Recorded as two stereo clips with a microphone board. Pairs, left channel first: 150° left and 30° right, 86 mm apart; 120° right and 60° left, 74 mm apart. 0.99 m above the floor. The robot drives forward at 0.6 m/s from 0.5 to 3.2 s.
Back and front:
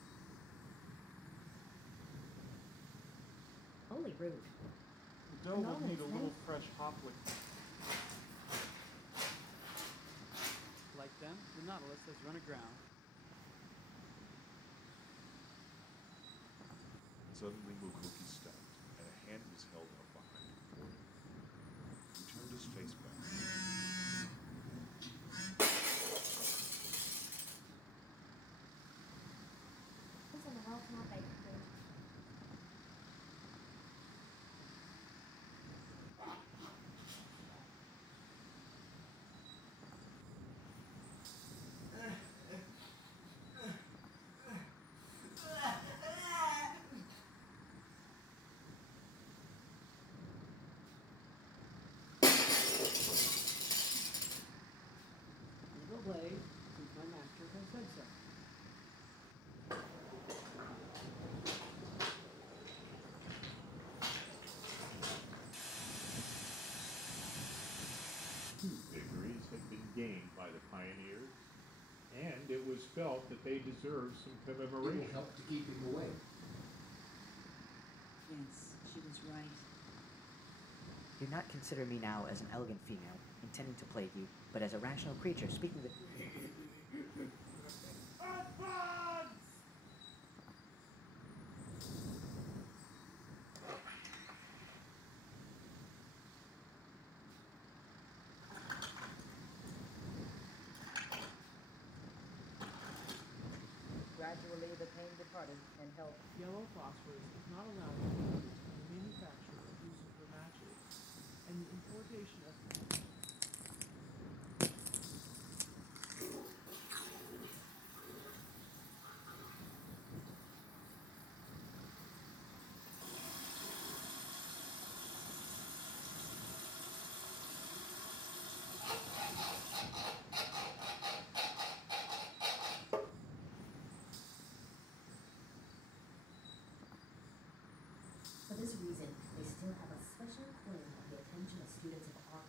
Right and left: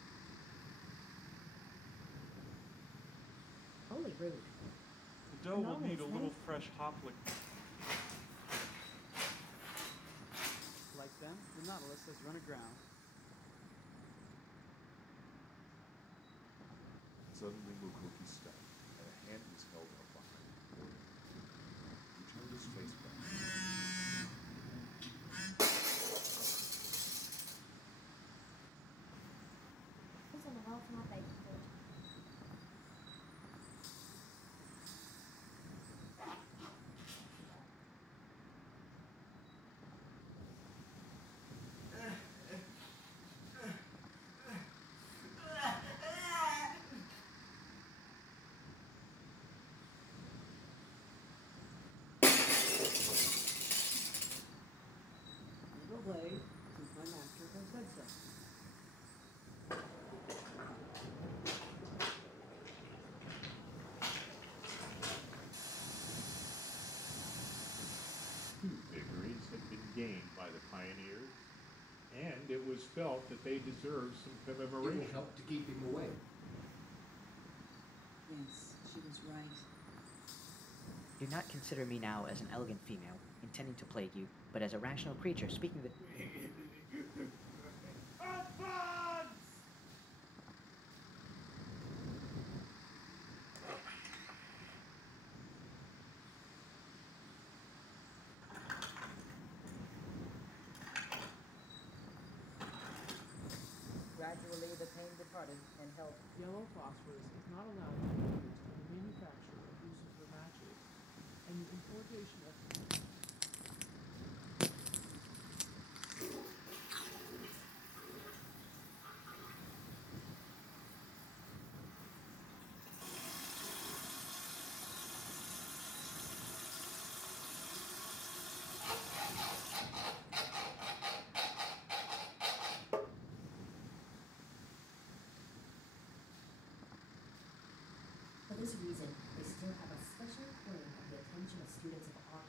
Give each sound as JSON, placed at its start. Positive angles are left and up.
{"t": 3.9, "sound": "a woman speaking", "azimuth_deg": 90, "distance_m": 0.7}
{"t": 5.3, "sound": "a man speaking", "azimuth_deg": 160, "distance_m": 1.3}
{"t": 7.2, "sound": "footsteps", "azimuth_deg": -50, "distance_m": 4.0}
{"t": 10.9, "sound": "a man speaking", "azimuth_deg": -90, "distance_m": 0.6}
{"t": 17.3, "sound": "a man speaking", "azimuth_deg": -130, "distance_m": 1.1}
{"t": 22.3, "sound": "a phone buzzing", "azimuth_deg": 180, "distance_m": 2.5}
{"t": 25.6, "sound": "breaking glass", "azimuth_deg": 30, "distance_m": 3.0}
{"t": 30.3, "sound": "a woman speaking", "azimuth_deg": -155, "distance_m": 1.9}
{"t": 36.2, "sound": "a zipper", "azimuth_deg": -35, "distance_m": 6.5}
{"t": 41.9, "sound": "crying", "azimuth_deg": -35, "distance_m": 6.5}
{"t": 52.2, "sound": "breaking glass", "azimuth_deg": -175, "distance_m": 2.0}
{"t": 55.8, "sound": "a man speaking", "azimuth_deg": 25, "distance_m": 1.3}
{"t": 59.7, "sound": "footsteps", "azimuth_deg": -70, "distance_m": 6.5}
{"t": 65.5, "sound": "a hiss", "azimuth_deg": 60, "distance_m": 3.0}
{"t": 68.6, "sound": "a man speaking", "azimuth_deg": -10, "distance_m": 1.2}
{"t": 74.8, "sound": "a man speaking", "azimuth_deg": -40, "distance_m": 10.0}
{"t": 78.3, "sound": "a woman speaking", "azimuth_deg": 90, "distance_m": 2.5}
{"t": 81.2, "sound": "a man speaking", "azimuth_deg": 175, "distance_m": 0.7}
{"t": 86.0, "sound": "laughter", "azimuth_deg": 130, "distance_m": 2.0}
{"t": 88.2, "sound": "a shout", "azimuth_deg": -45, "distance_m": 1.5}
{"t": 93.5, "sound": "a squeak", "azimuth_deg": 10, "distance_m": 1.5}
{"t": 98.4, "sound": "crumpling", "azimuth_deg": -20, "distance_m": 8.0}
{"t": 104.2, "sound": "a man speaking", "azimuth_deg": -160, "distance_m": 1.1}
{"t": 106.4, "sound": "a woman speaking", "azimuth_deg": -95, "distance_m": 0.9}
{"t": 112.7, "sound": "chewing", "azimuth_deg": -5, "distance_m": 0.5}
{"t": 116.1, "sound": "a toilet flushing", "azimuth_deg": -45, "distance_m": 9.5}
{"t": 123.0, "sound": "a running tap", "azimuth_deg": -30, "distance_m": 1.4}
{"t": 128.8, "sound": "an alarm clock", "azimuth_deg": -15, "distance_m": 5.5}
{"t": 132.9, "sound": "tapping", "azimuth_deg": 15, "distance_m": 1.5}
{"t": 138.5, "sound": "a woman speaking", "azimuth_deg": -85, "distance_m": 5.5}